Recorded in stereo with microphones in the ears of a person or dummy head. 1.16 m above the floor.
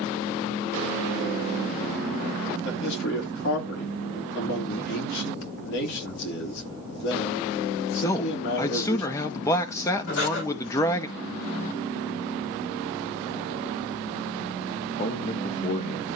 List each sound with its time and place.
2.6 s a man speaking: 65° left (ahead or behind), 3 m
8.0 s a man speaking: 20° left (ahead or behind), 1.0 m
10.1 s breathing: 75° left (ahead or behind), 4 m
15.0 s a man speaking: 35° left (ahead or behind), 1.0 m